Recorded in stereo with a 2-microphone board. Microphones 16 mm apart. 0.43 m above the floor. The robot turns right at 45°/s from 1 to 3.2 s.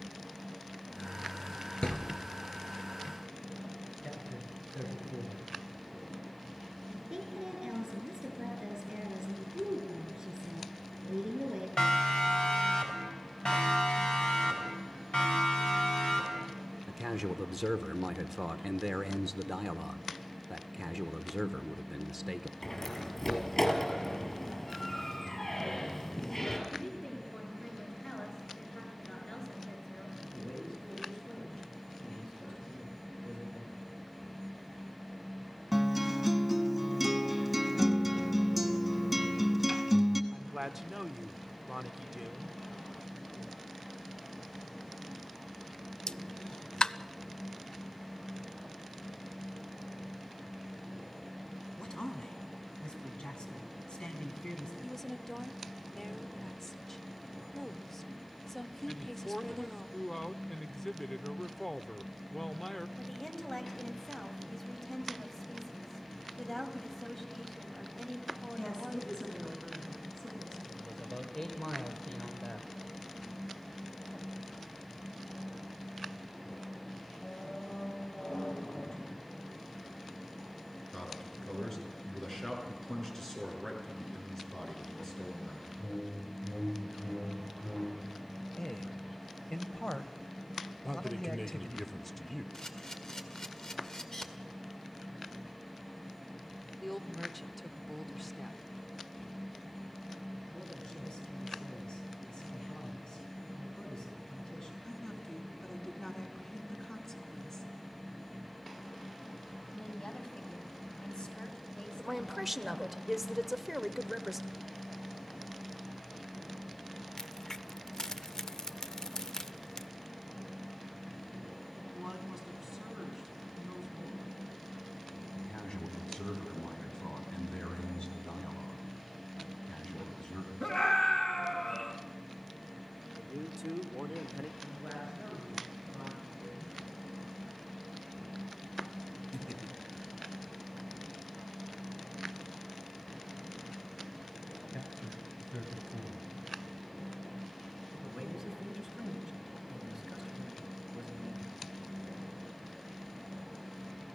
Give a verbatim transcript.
Casual observer might have thought, and there ends the dialogue. That casual observer would have been mistaken. I'm glad to know you, Ronicky Doon. He was in a dark, narrow passage, closed, some few paces further on. Drew out and exhibited a revolver, while Meyer... For the intellect in itself is retentive of species, without the association of any corporeal organ. It was about eight miles beyond that. Out of colors, with a shout, he plunged his sword right through the enemy's body with a stolen knife. A, in part, not that it can make any difference to you. The old merchant took a bolder step. My impression of it is that it's a fairly good representation. Blood must have surged in those moments. The casual observer might have thought, and there ends the dialogue. Casual observer. You two, Warner and Penny.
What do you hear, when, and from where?
1.8 s a thud: 85° left, 2 m; by 2.2 s 65° left (ahead or behind), 2 m
4.0 s a man speaking: 40° left (ahead or behind), 5.5 m
6.9 s a woman speaking: 45° right (ahead or behind), 6.5 m
11.8 s a siren: 55° left (ahead or behind), 3 m; by 16.5 s 70° left (ahead or behind), 6.5 m
16.9 s a man speaking: 10° right (ahead or behind), 0.8 m
22.6 s a door slam: 25° left (ahead or behind), 5.5 m
26.7 s a woman speaking: 45° left (ahead or behind), 7.5 m
30.2 s a man speaking: 55° left (ahead or behind), 9.5 m
35.7 s a guitar: 5° right (ahead or behind), 1.1 m
40.3 s a man speaking: 15° right (ahead or behind), 0.8 m
46.1 s a pop: 60° left (ahead or behind), 0.5 m
51.8 s a man speaking: 70° left (ahead or behind), 3.5 m
54.8 s a woman speaking: 20° left (ahead or behind), 0.8 m
58.9 s a man speaking: 20° left (ahead or behind), 0.8 m
63.0 s a woman speaking: 20° left (ahead or behind), 2.5 m
68.6 s a woman speaking: 35° left (ahead or behind), 6.5 m
70.8 s a man speaking: 40° left (ahead or behind), 1.7 m
77.2 s a squeak: 70° left (ahead or behind), 2.5 m
80.9 s a man speaking: 25° left (ahead or behind), 5.5 m
85.8 s a whoosh: 30° left (ahead or behind), 1.7 m
88.6 s a man speaking: 40° left (ahead or behind), 1.6 m
90.8 s a man speaking: 10° left (ahead or behind), 1.0 m
92.5 s a camera shutter: 40° left (ahead or behind), 1.7 m
96.8 s a woman speaking: 5° left (ahead or behind), 0.9 m
100.5 s a man speaking: 55° left (ahead or behind), 4 m
104.8 s a woman speaking: 35° left (ahead or behind), 3.5 m
109.7 s a woman speaking: 65° left (ahead or behind), 2.5 m
112.0 s a woman speaking: 10° right (ahead or behind), 1.1 m
117.2 s a crack: 40° left (ahead or behind), 0.6 m
121.8 s a woman speaking: 10° right (ahead or behind), 3.5 m
125.3 s a man speaking: 70° left (ahead or behind), 4 m
130.6 s a scream: 45° left (ahead or behind), 5 m
133.2 s a man speaking: 20° right (ahead or behind), 0.9 m
134.6 s a man speaking: 5° left (ahead or behind), 6 m
139.3 s laughter: 30° left (ahead or behind), 3 m
144.7 s a man speaking: 65° left (ahead or behind), 3.5 m
147.9 s a man speaking: 10° right (ahead or behind), 3.5 m